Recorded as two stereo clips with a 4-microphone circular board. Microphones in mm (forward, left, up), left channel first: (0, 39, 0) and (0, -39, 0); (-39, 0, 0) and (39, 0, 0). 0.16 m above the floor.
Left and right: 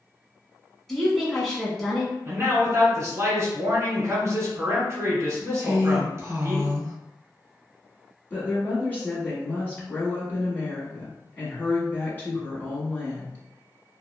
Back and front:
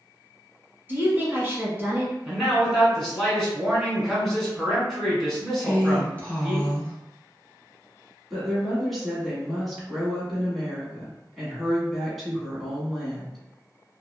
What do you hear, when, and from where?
0.9 s a woman speaking: 5° left, 1.1 m
2.2 s a man speaking: 95° right, 1.4 m
5.6 s a woman speaking: 125° right, 1.4 m
8.3 s a woman speaking: 90° left, 1.0 m